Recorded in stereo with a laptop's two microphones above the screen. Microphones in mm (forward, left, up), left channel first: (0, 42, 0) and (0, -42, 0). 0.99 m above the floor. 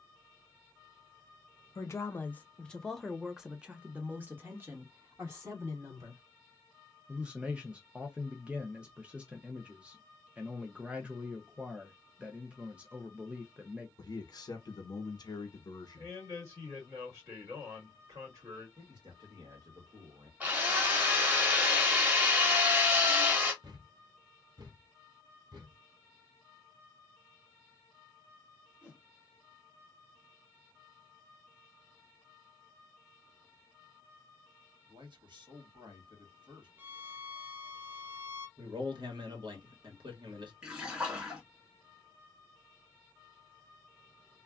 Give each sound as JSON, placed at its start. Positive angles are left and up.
{"t": 1.8, "sound": "a woman speaking", "side_deg": 40, "distance_m": 1.0}
{"t": 7.1, "sound": "a man speaking", "side_deg": -15, "distance_m": 0.6}
{"t": 14.0, "sound": "a man speaking", "side_deg": 55, "distance_m": 1.0}
{"t": 16.0, "sound": "a man speaking", "side_deg": -35, "distance_m": 2.0}
{"t": 18.8, "sound": "a man speaking", "side_deg": -55, "distance_m": 1.5}
{"t": 20.4, "sound": "a drill", "side_deg": -20, "distance_m": 1.0}
{"t": 23.6, "sound": "a thud", "side_deg": -60, "distance_m": 1.1}
{"t": 28.8, "sound": "a whoosh", "side_deg": -10, "distance_m": 0.6}
{"t": 34.9, "sound": "a man speaking", "side_deg": -70, "distance_m": 1.7}
{"t": 36.8, "sound": "a violin", "side_deg": -25, "distance_m": 0.6}
{"t": 38.6, "sound": "a man speaking", "side_deg": -65, "distance_m": 1.5}
{"t": 40.6, "sound": "a splash", "side_deg": -15, "distance_m": 2.0}